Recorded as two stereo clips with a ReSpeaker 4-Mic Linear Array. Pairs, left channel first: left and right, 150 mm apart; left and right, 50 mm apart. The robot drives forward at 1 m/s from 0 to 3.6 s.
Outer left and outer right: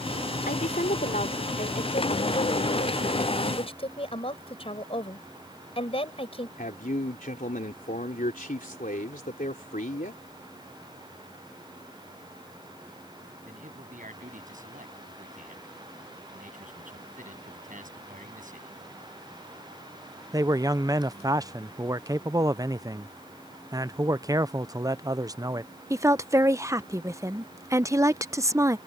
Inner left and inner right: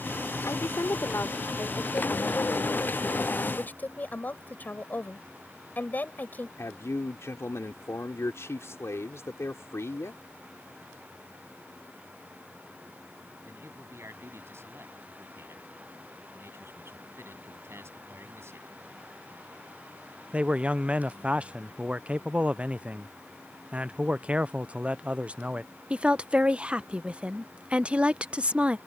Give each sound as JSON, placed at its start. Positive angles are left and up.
{"t": 0.5, "sound": "a woman speaking", "side_deg": 70}
{"t": 6.6, "sound": "a man speaking", "side_deg": 65}
{"t": 13.4, "sound": "a man speaking", "side_deg": -60}
{"t": 20.3, "sound": "a man speaking", "side_deg": -25}
{"t": 25.9, "sound": "a woman speaking", "side_deg": -20}